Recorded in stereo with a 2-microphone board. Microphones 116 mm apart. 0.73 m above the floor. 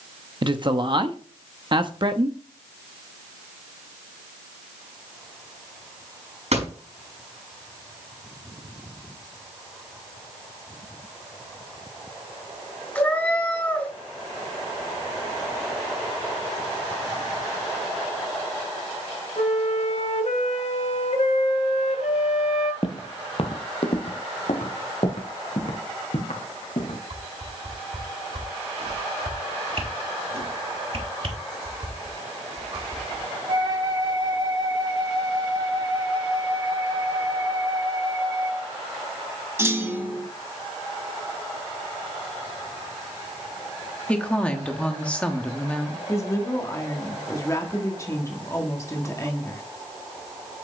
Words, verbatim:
"And it's a lie?" asked Breton. He climbed upon the summit of the mountain. His liberal irony was rapidly changing almost into anger.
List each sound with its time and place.
0.4 s a man speaking: 45° right (ahead or behind), 0.7 m
6.5 s a door slam: 70° right (ahead or behind), 5 m
12.9 s a cat meowing: 15° left (ahead or behind), 3.5 m
19.4 s a flute: 75° left (ahead or behind), 1.7 m
22.8 s footsteps: 50° left (ahead or behind), 1.0 m; by 27.0 s 70° left (ahead or behind), 3 m
27.1 s a whoosh: 55° right (ahead or behind), 1.5 m
33.5 s a flute: 40° right (ahead or behind), 1.7 m
39.6 s a clunk: 20° right (ahead or behind), 2.0 m
44.1 s a woman speaking: 10° left (ahead or behind), 1.2 m
46.1 s a woman speaking: 25° left (ahead or behind), 1.7 m